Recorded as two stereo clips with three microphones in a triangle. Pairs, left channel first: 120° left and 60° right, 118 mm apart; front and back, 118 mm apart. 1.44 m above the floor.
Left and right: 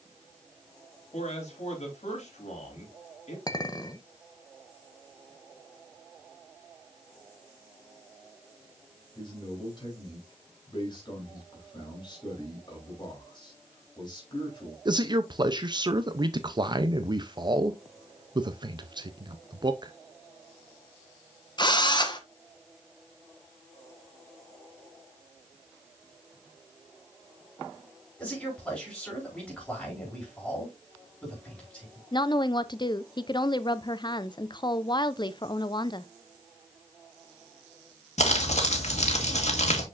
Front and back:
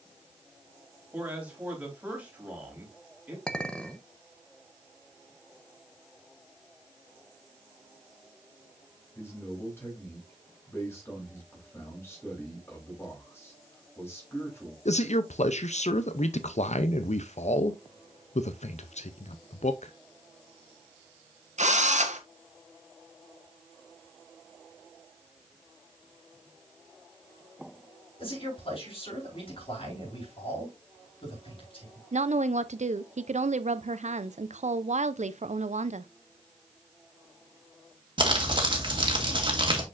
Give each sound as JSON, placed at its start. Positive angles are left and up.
{"t": 1.1, "sound": "a man speaking", "azimuth_deg": 105, "distance_m": 3.5}
{"t": 3.5, "sound": "a clink", "azimuth_deg": 80, "distance_m": 0.7}
{"t": 9.2, "sound": "a man speaking", "azimuth_deg": 70, "distance_m": 3.5}
{"t": 14.8, "sound": "a man speaking", "azimuth_deg": -10, "distance_m": 0.5}
{"t": 21.6, "sound": "a drill", "azimuth_deg": 170, "distance_m": 1.1}
{"t": 28.2, "sound": "a man speaking", "azimuth_deg": 40, "distance_m": 5.0}
{"t": 32.1, "sound": "a woman speaking", "azimuth_deg": 170, "distance_m": 0.5}
{"t": 38.2, "sound": "crumpling", "azimuth_deg": 130, "distance_m": 1.8}